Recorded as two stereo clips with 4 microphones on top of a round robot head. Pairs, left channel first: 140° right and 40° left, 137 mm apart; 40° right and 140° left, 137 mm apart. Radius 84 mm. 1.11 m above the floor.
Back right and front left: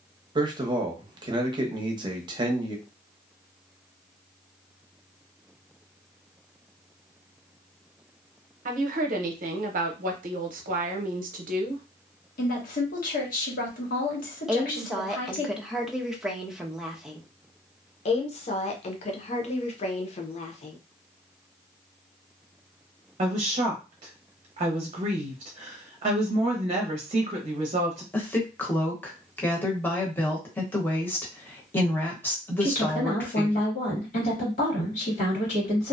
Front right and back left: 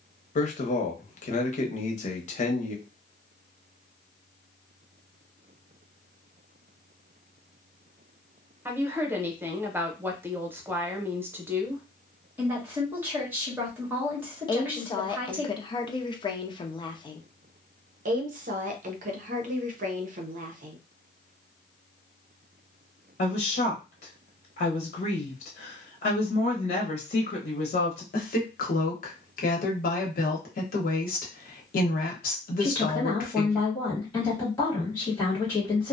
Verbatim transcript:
First of all, Connecticut needs a ten year Have you heard anything about what the old squire means to do? In that simple church, she brought them all into subjection Ames saw to it high and ta- could hardly refrain from laughing. Ames saw it and could hardly refrain from laughing. I was shocked. I was grieved. I was more than ever secretly resolved to... A thick cloak, gathered by a belt at the waist, enwraps the she stalwart took them out figure. One by one, and at the bottom she found what she had been searching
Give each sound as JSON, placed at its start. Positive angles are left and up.
{"t": 0.3, "sound": "a man speaking", "azimuth_deg": -15, "distance_m": 0.8}
{"t": 8.7, "sound": "a woman speaking", "azimuth_deg": 65, "distance_m": 0.7}
{"t": 12.4, "sound": "a woman speaking", "azimuth_deg": -145, "distance_m": 1.4}
{"t": 14.5, "sound": "a woman speaking", "azimuth_deg": -45, "distance_m": 0.6}
{"t": 18.1, "sound": "a woman speaking", "azimuth_deg": 175, "distance_m": 0.7}
{"t": 23.2, "sound": "a woman speaking", "azimuth_deg": -10, "distance_m": 0.7}
{"t": 28.1, "sound": "a woman speaking", "azimuth_deg": -65, "distance_m": 0.9}
{"t": 32.6, "sound": "a woman speaking", "azimuth_deg": -115, "distance_m": 1.5}